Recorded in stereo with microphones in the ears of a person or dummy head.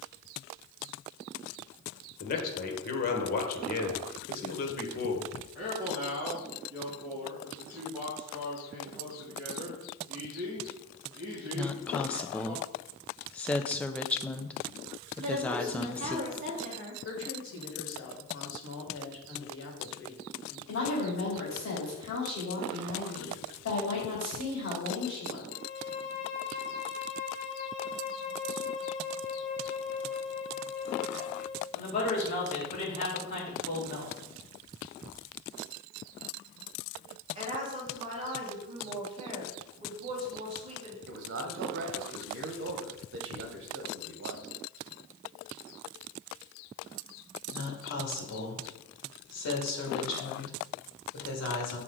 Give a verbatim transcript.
The next night, we were on the watch again, concealed as before. Careful now, yelled Kohler, as the two boxcars came closer together. Easy, easy. Not possible, said Sir Richmond, with his eyes on the secret. Gertrude seated herself upon a small bench under the apple tree. If I had remembered since how she walked behind me, that I might not see how lame she was. When the butter is melted, put in half a pint of cold milk. And as unto mine eyes it grew more fair, with voice more sweetened. It was not until breakfast was nearly over that she understood what he was. Not possible, said Sir Richmond, with his eyes on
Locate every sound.
2.2 s a man speaking: 50° left (ahead or behind), 1.4 m
5.5 s a man speaking: 10° right (ahead or behind), 2 m
11.5 s a woman speaking: 5° left (ahead or behind), 0.5 m
15.2 s a woman speaking: 40° right (ahead or behind), 1.6 m
17.1 s a woman speaking: 75° left (ahead or behind), 1.7 m
20.7 s a woman speaking: 75° left (ahead or behind), 3.5 m
25.5 s a violin: 35° left (ahead or behind), 1.5 m
31.7 s a man speaking: 40° left (ahead or behind), 2.5 m
37.4 s a woman speaking: 30° right (ahead or behind), 1.9 m
41.1 s a man speaking: 65° right (ahead or behind), 1.1 m
47.5 s a woman speaking: 80° left, 2 m